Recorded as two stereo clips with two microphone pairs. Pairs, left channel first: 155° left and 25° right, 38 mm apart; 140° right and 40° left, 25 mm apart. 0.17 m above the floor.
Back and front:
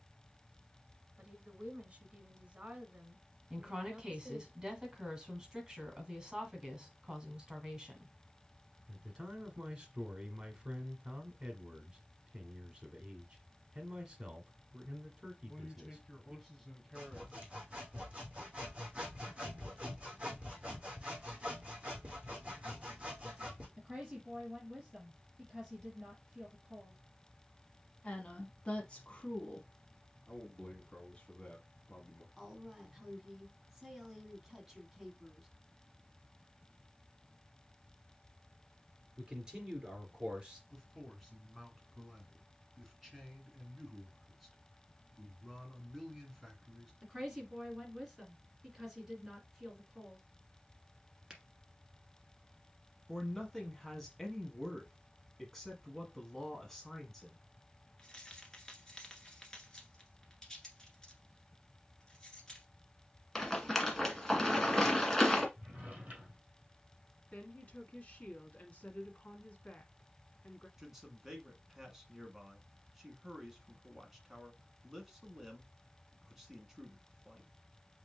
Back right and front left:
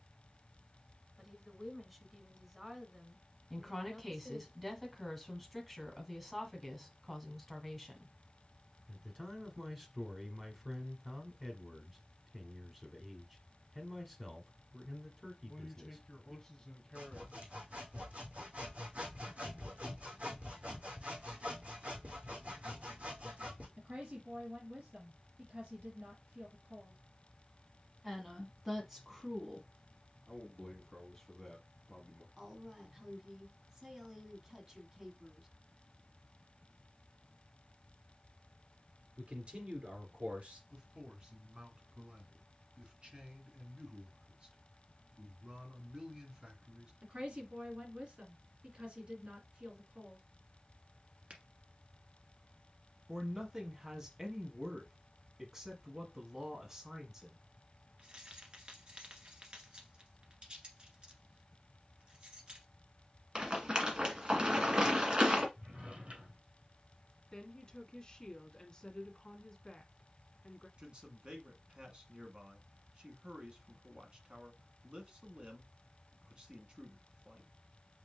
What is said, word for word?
But if the women should even desire them. In chronic cases, death occurs from stricture of the esophagus, causing starvation. At the time of my story, my friend Tom Edwards, ten years of age, and myself were in the turkey when business. When you take your horses and carriage. The crazy boy went with them because he did not feel the cold. Anna, that's cruel. I won't blame Carlos for that, Fatima. All right, Hunky. Sail in and touch your capers. We continued our course with force in Mount Pilani. If chained and neutralized, we'd run a million factories. The crazy boy went with them because he did not feel the cold. For nothing has any worth except what the law assigns it. Then he took his shield and set it upon his back, and should some vagrant pass nearby, she hurries from her watchtower, lifts a limb, puts the intruder to flight.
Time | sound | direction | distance
1.2 | a woman speaking | 30° right | 1.1 m
3.5 | a woman speaking | 50° right | 1.4 m
8.9 | a man speaking | 25° right | 1.2 m
15.5 | a man speaking | 100° right | 1.6 m
16.9 | sawing | 30° left | 2.5 m
23.8 | a woman speaking | 55° left | 3 m
28.0 | a woman speaking | 120° left | 1.1 m
30.3 | a man speaking | 145° left | 1.3 m
32.4 | a woman speaking | 45° left | 1.4 m
39.2 | a man speaking | 45° left | 3 m
40.7 | a man speaking | 65° left | 2 m
47.0 | a woman speaking | 55° left | 2.5 m
51.3 | a finger snap | 40° left | 1.3 m
53.1 | a man speaking | 80° left | 1.1 m
58.0 | keys jangling | 85° left | 1.3 m
63.4 | a rattle | 80° left | 1.4 m
65.6 | a drawer | 20° left | 2.5 m
67.3 | a woman speaking | straight behind | 1.6 m
70.8 | a man speaking | 50° left | 1.5 m